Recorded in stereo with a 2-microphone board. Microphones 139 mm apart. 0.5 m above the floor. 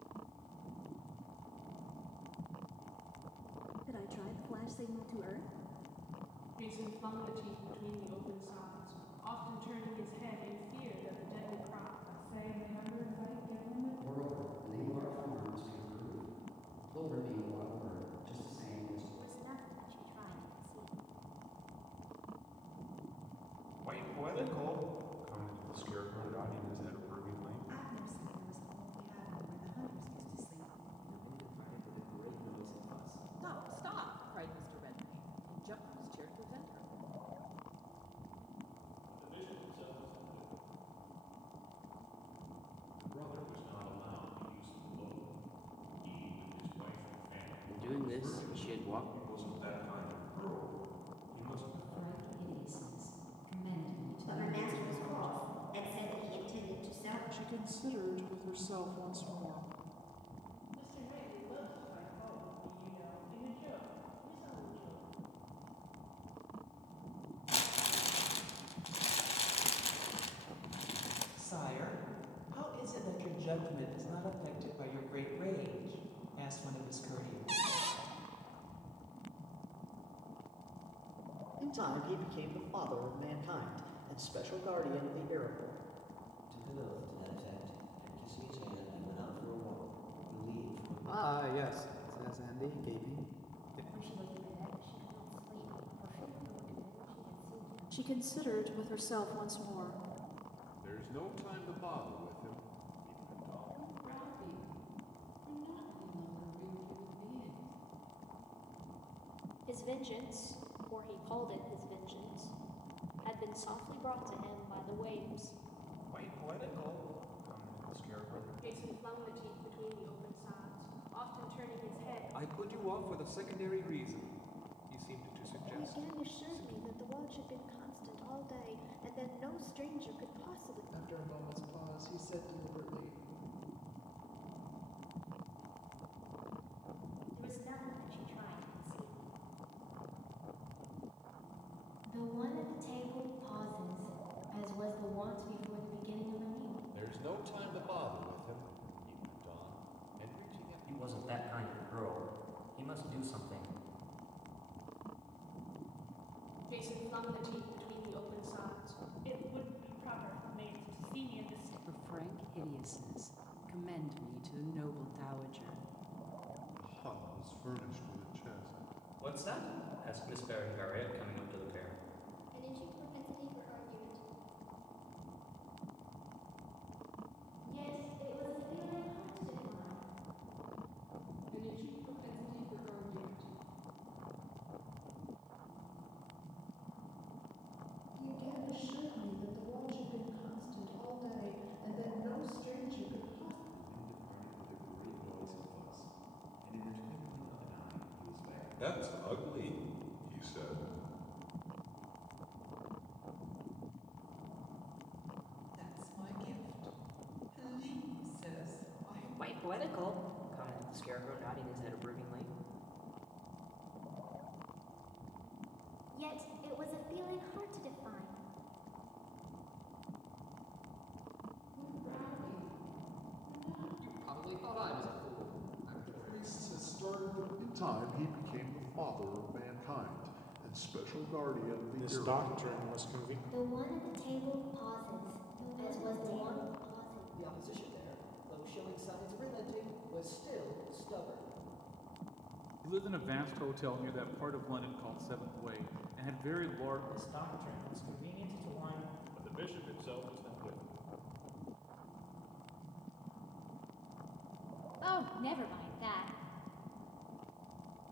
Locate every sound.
3.9 s a woman speaking: 20° left (ahead or behind), 0.7 m
6.6 s a woman speaking: 20° left (ahead or behind), 5 m
12.1 s a woman speaking: 45° left (ahead or behind), 5 m
14.0 s a man speaking: centre (ahead or behind), 4.5 m
19.1 s a woman speaking: 35° right (ahead or behind), 2 m
23.9 s a man speaking: 15° right (ahead or behind), 2.5 m
27.7 s a woman speaking: 20° right (ahead or behind), 3.5 m
31.0 s a man speaking: 50° left (ahead or behind), 6.5 m
33.4 s a woman speaking: 30° right (ahead or behind), 0.8 m
39.1 s a man speaking: 55° left (ahead or behind), 6 m
43.0 s a man speaking: 45° left (ahead or behind), 5.5 m
47.7 s a man speaking: 5° left (ahead or behind), 1.1 m
49.1 s a man speaking: 35° left (ahead or behind), 5 m
51.7 s a woman speaking: 45° left (ahead or behind), 4 m
54.3 s a woman speaking: 65° left (ahead or behind), 6 m
57.3 s a woman speaking: 45° right (ahead or behind), 1.1 m
60.8 s a woman speaking: 60° left (ahead or behind), 2.0 m
67.5 s crumpling: 50° left (ahead or behind), 0.6 m
71.4 s a woman speaking: 35° left (ahead or behind), 2.5 m
77.5 s a cupboard door: 50° right (ahead or behind), 0.6 m
81.6 s a man speaking: 45° right (ahead or behind), 1.4 m
86.4 s a man speaking: 50° left (ahead or behind), 4 m
91.1 s a man speaking: 25° left (ahead or behind), 0.9 m
93.9 s a woman speaking: 10° right (ahead or behind), 3.5 m
97.9 s a woman speaking: 30° left (ahead or behind), 0.9 m
100.8 s a man speaking: 20° left (ahead or behind), 0.9 m
103.8 s a woman speaking: 60° left (ahead or behind), 3.5 m
109.7 s a woman speaking: 50° left (ahead or behind), 1.0 m
116.1 s a man speaking: 15° left (ahead or behind), 2.5 m
118.6 s a woman speaking: 15° left (ahead or behind), 1.1 m
122.3 s a man speaking: 15° left (ahead or behind), 1.3 m
125.7 s a woman speaking: 10° left (ahead or behind), 1.2 m
130.9 s a woman speaking: 50° left (ahead or behind), 1.9 m
137.4 s a woman speaking: 55° left (ahead or behind), 3 m
142.1 s a woman speaking: 20° left (ahead or behind), 3.5 m
146.9 s a man speaking: 55° right (ahead or behind), 1.4 m
150.9 s a man speaking: 20° right (ahead or behind), 2.5 m
156.7 s a woman speaking: 30° left (ahead or behind), 2.5 m
159.2 s a woman speaking: 65° left (ahead or behind), 2 m
161.9 s a woman speaking: centre (ahead or behind), 0.9 m
166.7 s a man speaking: 5° left (ahead or behind), 1.0 m
169.2 s a man speaking: 15° left (ahead or behind), 2 m
172.5 s a woman speaking: 40° left (ahead or behind), 3 m
177.7 s a woman speaking: 25° left (ahead or behind), 5 m
181.5 s a woman speaking: 40° left (ahead or behind), 6.5 m
188.2 s a woman speaking: 35° left (ahead or behind), 6 m
193.7 s a man speaking: 80° left, 4.5 m
198.8 s a man speaking: 15° left (ahead or behind), 2.5 m
205.8 s a woman speaking: centre (ahead or behind), 4.5 m
209.4 s a man speaking: 5° left (ahead or behind), 1.6 m
216.1 s a woman speaking: 20° right (ahead or behind), 1.3 m
221.8 s a woman speaking: 65° left (ahead or behind), 6.5 m
224.0 s a man speaking: 40° right (ahead or behind), 1.9 m
226.1 s a woman speaking: 70° left (ahead or behind), 5 m
227.6 s a man speaking: 25° right (ahead or behind), 1.0 m
232.0 s a man speaking: 40° right (ahead or behind), 0.9 m
233.4 s a woman speaking: 40° left (ahead or behind), 2 m
235.5 s a woman speaking: 70° left (ahead or behind), 2.5 m
237.4 s a man speaking: 40° left (ahead or behind), 2.5 m
242.8 s a man speaking: 25° right (ahead or behind), 0.7 m
247.1 s a man speaking: 35° left (ahead or behind), 2.5 m
249.3 s a man speaking: 15° right (ahead or behind), 1.4 m
255.0 s a woman speaking: 40° left (ahead or behind), 0.8 m